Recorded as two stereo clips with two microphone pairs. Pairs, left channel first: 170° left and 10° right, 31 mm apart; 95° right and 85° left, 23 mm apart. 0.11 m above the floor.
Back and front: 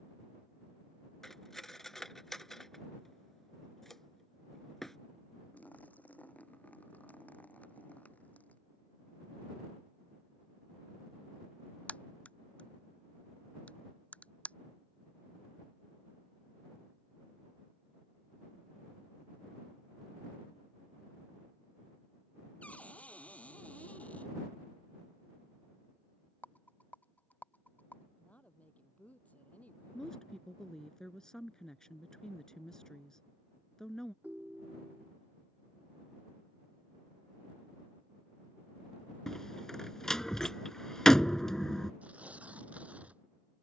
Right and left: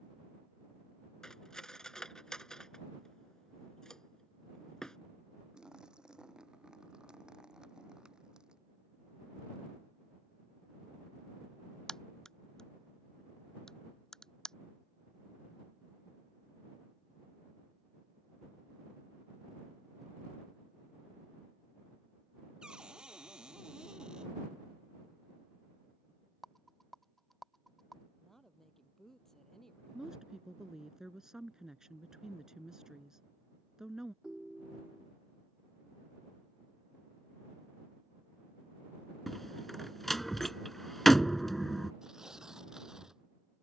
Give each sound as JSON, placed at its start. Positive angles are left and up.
{"t": 1.2, "sound": "cutlery clinking", "azimuth_deg": -120}
{"t": 5.5, "sound": "a splash", "azimuth_deg": 140}
{"t": 11.9, "sound": "a crack", "azimuth_deg": -150}
{"t": 22.6, "sound": "a cupboard door", "azimuth_deg": 135}
{"t": 26.4, "sound": "a rattle", "azimuth_deg": -170}
{"t": 28.2, "sound": "a woman speaking", "azimuth_deg": -160}
{"t": 29.9, "sound": "a woman speaking", "azimuth_deg": 120}
{"t": 34.2, "sound": "a ringtone", "azimuth_deg": 25}
{"t": 39.3, "sound": "a door slam", "azimuth_deg": -150}
{"t": 42.0, "sound": "tearing paper", "azimuth_deg": 30}